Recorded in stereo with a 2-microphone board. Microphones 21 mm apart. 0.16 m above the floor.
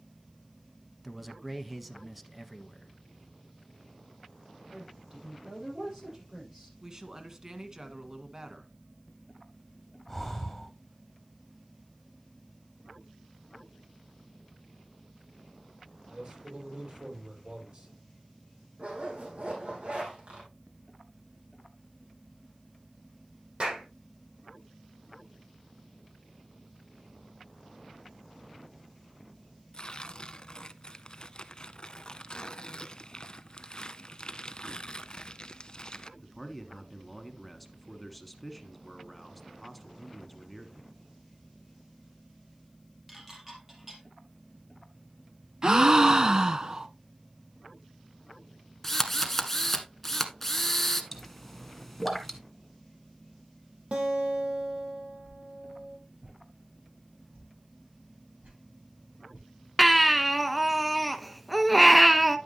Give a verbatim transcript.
There was a gray haze of mist everywhere. I didn't know there was such a place. We shall understand each other a little better. I'll scribble the news for you at once. The party had not been long at rest before their suspicions were aroused that hostile Indians were near them.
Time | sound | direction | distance
1.0 | a man speaking | 5° right (ahead or behind) | 1.0 m
4.7 | a woman speaking | 35° right (ahead or behind) | 5.5 m
6.8 | a woman speaking | 25° right (ahead or behind) | 1.5 m
10.1 | breathing | 15° left (ahead or behind) | 1.3 m
16.1 | a man speaking | 60° right (ahead or behind) | 6 m
18.8 | a zipper | 65° right (ahead or behind) | 4.5 m
23.6 | a clap | 55° right (ahead or behind) | 6 m
29.7 | tearing paper | 35° left (ahead or behind) | 0.5 m
36.2 | a man speaking | 5° left (ahead or behind) | 1.3 m
43.1 | dishes clattering | 20° right (ahead or behind) | 3 m
45.6 | a gasp | 30° right (ahead or behind) | 0.7 m
48.8 | a drill | 5° left (ahead or behind) | 1.2 m
51.1 | a pop | centre (ahead or behind) | 1.4 m
53.9 | a guitar | 65° right (ahead or behind) | 3 m
55.2 | a whoosh | 85° right | 9 m
59.8 | a baby crying | 5° left (ahead or behind) | 0.7 m